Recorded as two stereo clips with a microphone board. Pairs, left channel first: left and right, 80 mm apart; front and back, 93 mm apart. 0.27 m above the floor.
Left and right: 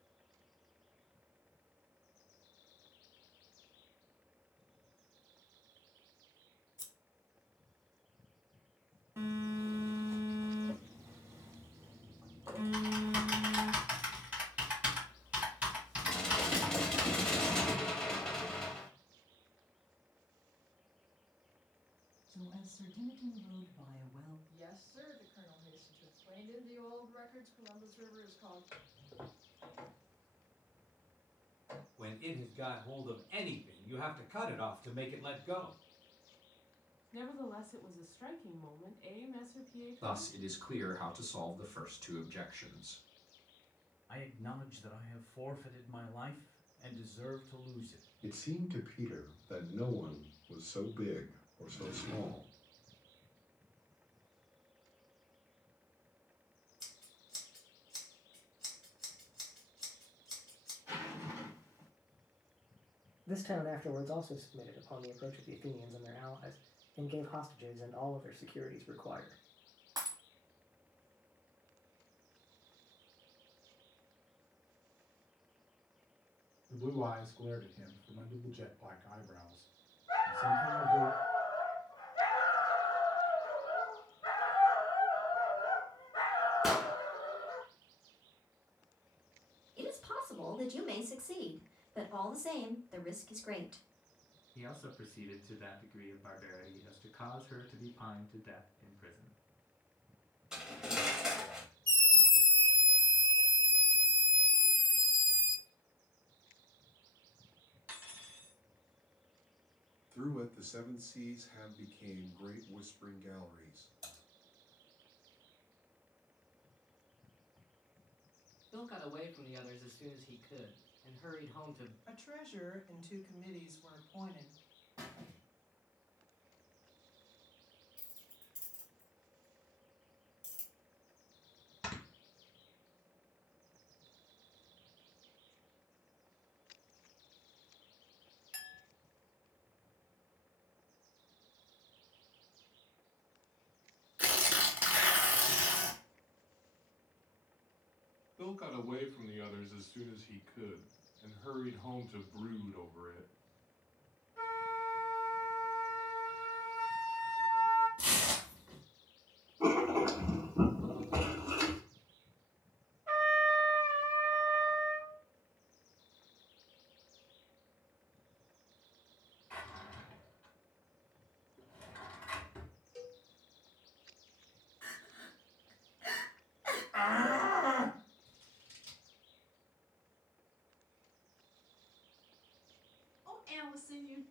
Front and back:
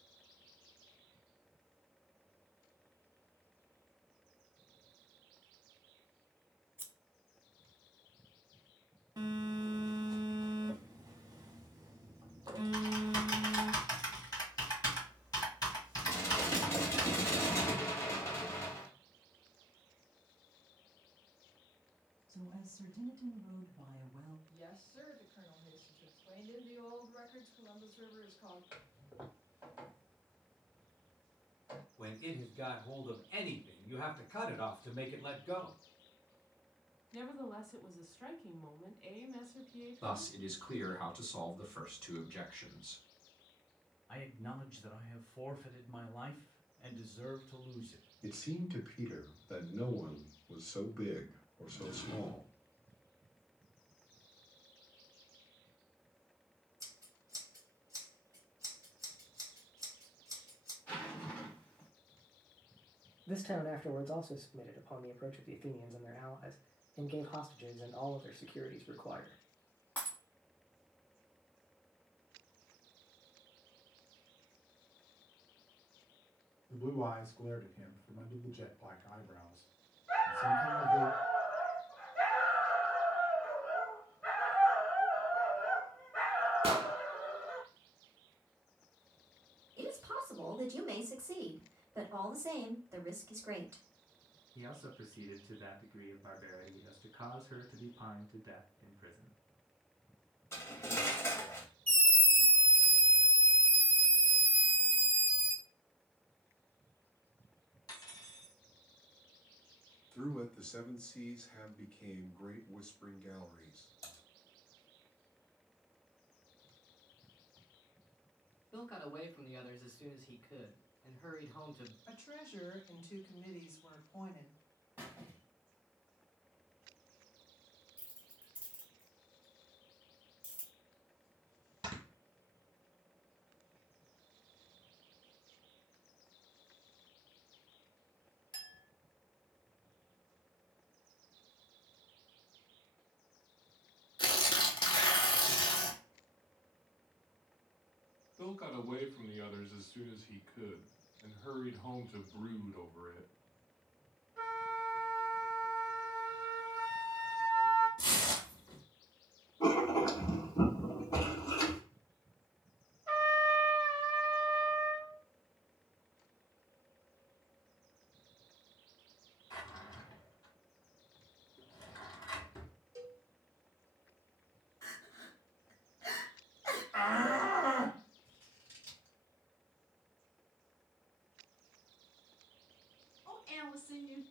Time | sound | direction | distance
6.8 | scissors | 115° left | 0.5 m
9.2 | a phone buzzing | 140° right | 0.6 m
12.7 | typing on a keyboard | 30° right | 1.9 m
16.0 | dishes clattering | 15° left | 0.6 m
22.3 | a woman speaking | 165° right | 1.6 m
24.5 | a woman speaking | 70° right | 1.8 m
28.7 | a toilet flushing | 115° right | 1.5 m
32.0 | a man speaking | 35° right | 1.6 m
37.1 | a woman speaking | 90° left | 1.1 m
40.0 | a man speaking | 80° right | 1.9 m
44.1 | a man speaking | 70° left | 1.3 m
48.2 | a man speaking | 85° right | 1.5 m
51.6 | a drawer | 25° right | 0.8 m
56.8 | scissors | 170° right | 1.5 m
60.9 | a zipper | 60° right | 2 m
63.3 | a man speaking | 75° right | 1.3 m
70.0 | breaking glass | 70° right | 1.6 m
76.7 | a man speaking | 25° right | 1.0 m
80.1 | a dog barking | 80° left | 0.6 m
86.6 | an explosion | 175° right | 0.5 m
89.8 | a woman speaking | 160° right | 1.3 m
94.5 | a man speaking | 170° left | 1.2 m
100.5 | cutlery clinking | 15° right | 0.5 m
101.9 | a scream | 60° left | 1.0 m
107.9 | cutlery clinking | 30° right | 1.0 m
110.1 | a man speaking | 65° right | 1.0 m
114.0 | typing on a keyboard | 50° right | 1.2 m
118.7 | a man speaking | 35° left | 0.9 m
122.1 | a woman speaking | 15° left | 1.0 m
125.0 | a squeak | 115° right | 1.1 m
128.0 | keys jangling | 140° right | 0.8 m
131.8 | snoring | 175° right | 1.1 m
138.5 | a clink | 15° right | 1.1 m
144.2 | tearing paper | 25° right | 0.6 m
148.4 | a man speaking | 35° right | 1.7 m
154.4 | a flute | 115° left | 1.3 m
158.0 | tearing paper | 20° right | 1.0 m
159.6 | writing | 45° right | 0.9 m
163.1 | a trumpet | 105° right | 1.7 m
169.5 | a drawer | 20° left | 1.0 m
172.9 | a cowbell | 175° left | 0.8 m
174.8 | crying | 35° left | 0.6 m
176.9 | a shout | 25° left | 1.3 m
178.2 | scissors | 125° right | 1.4 m
183.2 | a woman speaking | 50° right | 1.9 m